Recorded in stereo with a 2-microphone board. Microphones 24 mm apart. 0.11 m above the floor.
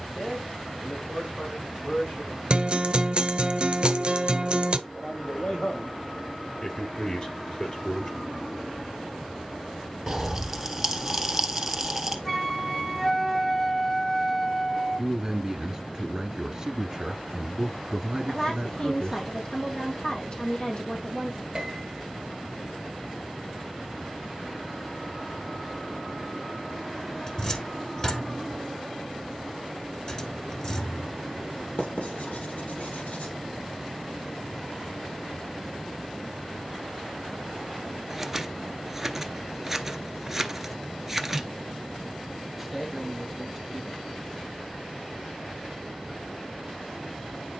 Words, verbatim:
Okay? And the fourth part is worship. On the way home. If you please, that's worship. You will then be asked to write your signature in a book provided for that purpose.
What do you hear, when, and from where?
0.1 s a man speaking: 30° left (ahead or behind), 4.5 m; by 2.4 s 45° left (ahead or behind), 5.5 m
2.5 s a guitar: 45° right (ahead or behind), 0.6 m
4.9 s a man speaking: 30° left (ahead or behind), 3.5 m
6.6 s a man speaking: 25° left (ahead or behind), 1.2 m
10.1 s a pop: 15° right (ahead or behind), 1.2 m
12.2 s a flute: 5° left (ahead or behind), 0.8 m
15.0 s a man speaking: 20° right (ahead or behind), 1.2 m
18.3 s a woman speaking: 40° left (ahead or behind), 4 m
21.6 s a piano: 25° right (ahead or behind), 1.3 m
27.3 s a cupboard door: 25° left (ahead or behind), 1.2 m
31.8 s writing: 60° left (ahead or behind), 3 m
38.1 s scissors: 15° right (ahead or behind), 0.6 m
42.5 s a man speaking: 15° right (ahead or behind), 1.1 m